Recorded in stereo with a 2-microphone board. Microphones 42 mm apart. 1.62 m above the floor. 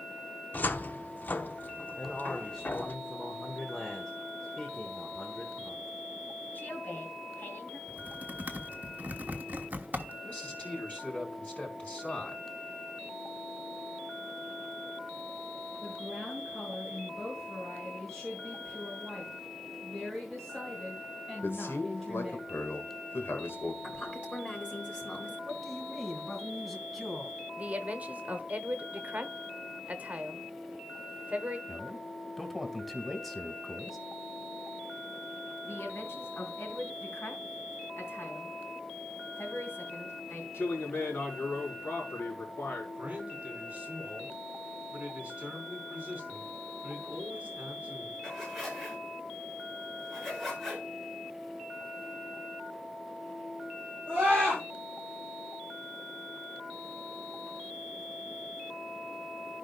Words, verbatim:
An army swarming from a hundred lands, speaking a hundred tongues. She obeyed, hanging her. Missus Teeter stood up and stepped aside. The ground color in both varieties should be pure white, very decided and it not seemed like a pearl to have its open. Our pockets were magazines of smallness. What do you mean about the music cure? The Adventures of Edward de Crainte, a tale. February... No, don't want them too late, sir, of course. The Adventures of Edward de Crainte, a tale. February second, nineteen... Killing a man on your own property required. Granted it is small, but it is terribly persistent, and it always adds in. Ah!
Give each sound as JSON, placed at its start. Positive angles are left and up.
{"t": 0.5, "sound": "a cupboard door", "side_deg": 50, "distance_m": 0.7}
{"t": 2.0, "sound": "a man speaking", "side_deg": 10, "distance_m": 1.6}
{"t": 6.5, "sound": "a woman speaking", "side_deg": 45, "distance_m": 3.0}
{"t": 7.9, "sound": "typing on a keyboard", "side_deg": -45, "distance_m": 1.1}
{"t": 10.2, "sound": "a man speaking", "side_deg": 40, "distance_m": 3.0}
{"t": 15.8, "sound": "a woman speaking", "side_deg": -5, "distance_m": 5.0}
{"t": 21.4, "sound": "a man speaking", "side_deg": 75, "distance_m": 1.9}
{"t": 23.8, "sound": "a woman speaking", "side_deg": 35, "distance_m": 3.0}
{"t": 25.4, "sound": "a man speaking", "side_deg": 0, "distance_m": 2.0}
{"t": 27.6, "sound": "a woman speaking", "side_deg": -40, "distance_m": 0.9}
{"t": 31.7, "sound": "a man speaking", "side_deg": 5, "distance_m": 2.0}
{"t": 35.6, "sound": "a woman speaking", "side_deg": 85, "distance_m": 4.0}
{"t": 40.5, "sound": "a man speaking", "side_deg": 75, "distance_m": 4.0}
{"t": 42.9, "sound": "a man speaking", "side_deg": -30, "distance_m": 4.0}
{"t": 48.2, "sound": "a zipper", "side_deg": 5, "distance_m": 4.0}
{"t": 54.1, "sound": "a scream", "side_deg": -30, "distance_m": 5.0}